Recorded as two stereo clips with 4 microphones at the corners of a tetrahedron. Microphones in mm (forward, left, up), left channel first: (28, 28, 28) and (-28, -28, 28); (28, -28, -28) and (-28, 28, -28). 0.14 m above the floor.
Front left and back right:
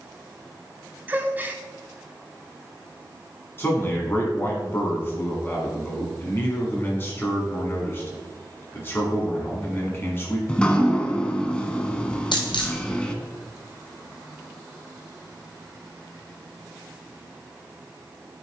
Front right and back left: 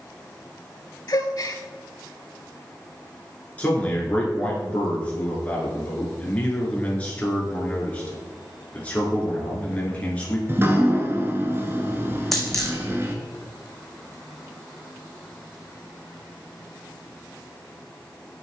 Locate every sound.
1.1 s a gasp: 75° right, 0.5 m
3.6 s a man speaking: 10° left, 1.8 m
10.5 s dripping: 110° left, 0.7 m
12.3 s a dropped coin: 40° left, 1.3 m